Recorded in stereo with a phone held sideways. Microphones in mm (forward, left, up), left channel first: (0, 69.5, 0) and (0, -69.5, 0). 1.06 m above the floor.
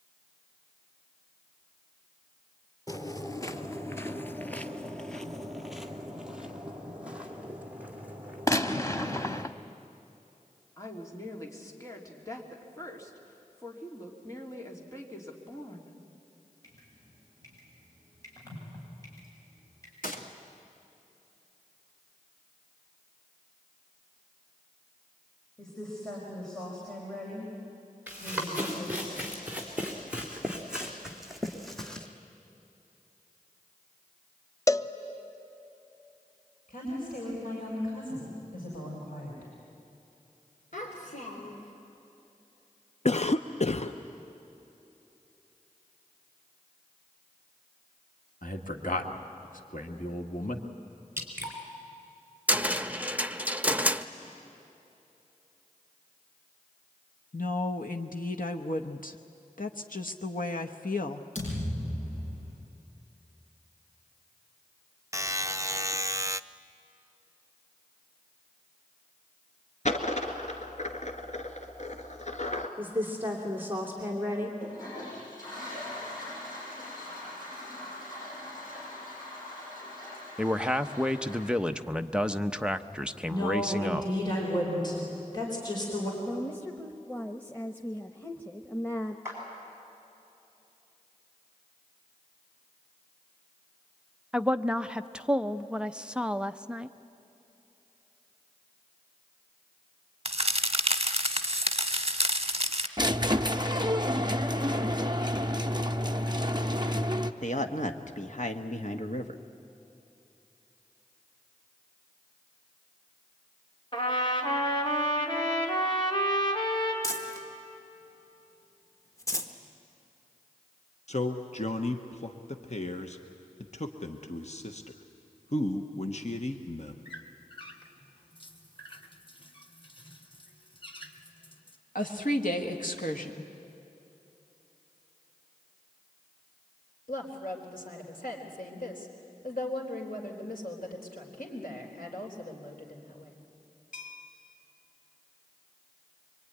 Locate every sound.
2.9 s footsteps: 25° left (ahead or behind), 1.3 m; by 9.5 s 15° right (ahead or behind), 3.5 m
8.5 s a gunshot: 25° left (ahead or behind), 0.9 m
10.8 s a woman speaking: 20° left (ahead or behind), 3 m
16.6 s dripping: 25° left (ahead or behind), 6.5 m
20.0 s a gunshot: 75° left (ahead or behind), 2.5 m
25.6 s a woman speaking: 5° left (ahead or behind), 5 m
28.1 s running footsteps: 15° right (ahead or behind), 5.5 m; by 32.1 s 5° left (ahead or behind), 2 m
34.7 s a cowbell: 25° left (ahead or behind), 0.6 m
36.7 s a woman speaking: 80° left, 5.5 m
40.7 s a child speaking: 70° left (ahead or behind), 3 m
43.0 s a cough: 55° left (ahead or behind), 0.5 m
48.4 s a man speaking: 75° left (ahead or behind), 1.9 m
51.2 s dripping: 20° right (ahead or behind), 3.5 m
52.5 s a cupboard door: 10° right (ahead or behind), 0.6 m
57.3 s a woman speaking: 80° left, 1.0 m
61.4 s a thud: 55° left (ahead or behind), 8.5 m
65.1 s a buzzer: 20° right (ahead or behind), 0.5 m
69.8 s a dropped coin: 55° left (ahead or behind), 1.8 m
72.8 s a woman speaking: 15° right (ahead or behind), 3 m
74.6 s a toilet flushing: 25° left (ahead or behind), 10 m
80.4 s a man speaking: 5° right (ahead or behind), 0.8 m
83.3 s a woman speaking: 30° left (ahead or behind), 4.5 m
86.2 s a woman speaking: 15° left (ahead or behind), 1.0 m
89.2 s a clap: 20° right (ahead or behind), 7.5 m
94.3 s a woman speaking: 5° right (ahead or behind), 0.6 m
100.2 s a crack: 45° right (ahead or behind), 0.9 m
103.0 s a squeak: 30° right (ahead or behind), 0.7 m
107.4 s a man speaking: 60° left (ahead or behind), 1.4 m
113.9 s a trumpet: 35° left (ahead or behind), 2.5 m
117.0 s crumpling: 20° left (ahead or behind), 1.4 m
121.1 s a man speaking: 55° left (ahead or behind), 1.2 m
127.0 s a squeak: 40° left (ahead or behind), 2 m
131.9 s a woman speaking: 70° left (ahead or behind), 2 m
137.1 s a woman speaking: 85° left, 4 m
143.9 s a bell: 75° left (ahead or behind), 3 m